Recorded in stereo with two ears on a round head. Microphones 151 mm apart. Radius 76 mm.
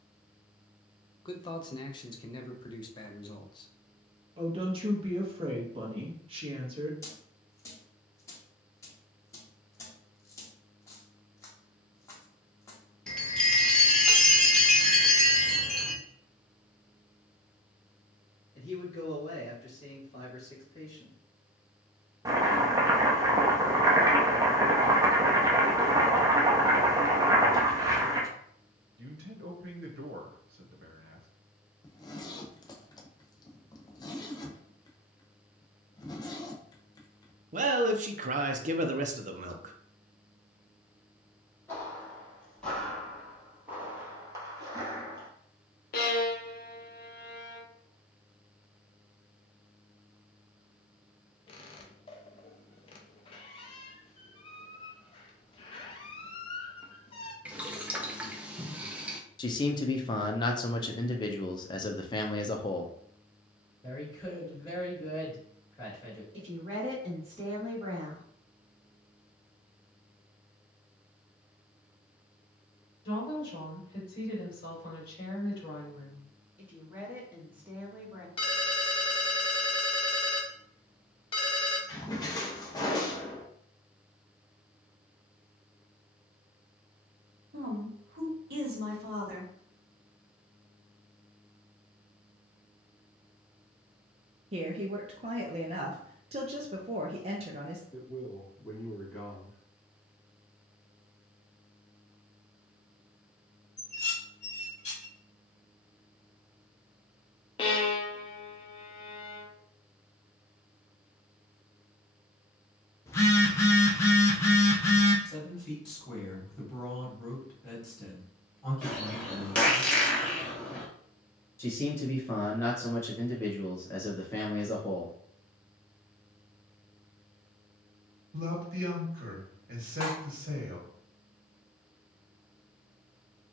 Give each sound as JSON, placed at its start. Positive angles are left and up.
{"t": 1.2, "sound": "a man speaking", "side_deg": 25, "distance_m": 0.6}
{"t": 4.4, "sound": "a woman speaking", "side_deg": -30, "distance_m": 1.1}
{"t": 7.0, "sound": "a dropped coin", "side_deg": 20, "distance_m": 0.9}
{"t": 13.1, "sound": "a chime", "side_deg": 5, "distance_m": 0.6}
{"t": 18.6, "sound": "a man speaking", "side_deg": 40, "distance_m": 2.0}
{"t": 22.2, "sound": "chopping", "side_deg": -20, "distance_m": 0.7}
{"t": 29.0, "sound": "a man speaking", "side_deg": -70, "distance_m": 1.0}
{"t": 31.8, "sound": "a zipper", "side_deg": 25, "distance_m": 0.6}
{"t": 37.5, "sound": "a man speaking", "side_deg": -45, "distance_m": 0.6}
{"t": 41.7, "sound": "footsteps", "side_deg": 15, "distance_m": 1.9}
{"t": 45.9, "sound": "a violin", "side_deg": 55, "distance_m": 0.8}
{"t": 51.5, "sound": "a squeak", "side_deg": 35, "distance_m": 0.6}
{"t": 57.5, "sound": "boiling", "side_deg": -10, "distance_m": 0.5}
{"t": 59.4, "sound": "a man speaking", "side_deg": 25, "distance_m": 0.5}
{"t": 63.8, "sound": "a woman speaking", "side_deg": 25, "distance_m": 2.0}
{"t": 66.3, "sound": "a woman speaking", "side_deg": -40, "distance_m": 1.6}
{"t": 73.0, "sound": "a woman speaking", "side_deg": 30, "distance_m": 2.0}
{"t": 76.6, "sound": "a woman speaking", "side_deg": -10, "distance_m": 1.1}
{"t": 78.4, "sound": "a ringtone", "side_deg": 30, "distance_m": 0.8}
{"t": 81.9, "sound": "a splash", "side_deg": 25, "distance_m": 1.0}
{"t": 87.5, "sound": "a woman speaking", "side_deg": -60, "distance_m": 1.4}
{"t": 94.5, "sound": "a woman speaking", "side_deg": -35, "distance_m": 0.6}
{"t": 97.9, "sound": "a man speaking", "side_deg": 5, "distance_m": 2.0}
{"t": 103.8, "sound": "dishes clattering", "side_deg": 45, "distance_m": 1.6}
{"t": 107.6, "sound": "a violin", "side_deg": 30, "distance_m": 0.6}
{"t": 113.1, "sound": "a phone buzzing", "side_deg": 15, "distance_m": 0.7}
{"t": 115.2, "sound": "a man speaking", "side_deg": 5, "distance_m": 1.5}
{"t": 118.8, "sound": "a bird", "side_deg": 5, "distance_m": 1.2}
{"t": 121.6, "sound": "a man speaking", "side_deg": 15, "distance_m": 1.1}
{"t": 128.3, "sound": "a man speaking", "side_deg": -55, "distance_m": 1.7}
{"t": 130.0, "sound": "cutlery clinking", "side_deg": 40, "distance_m": 1.6}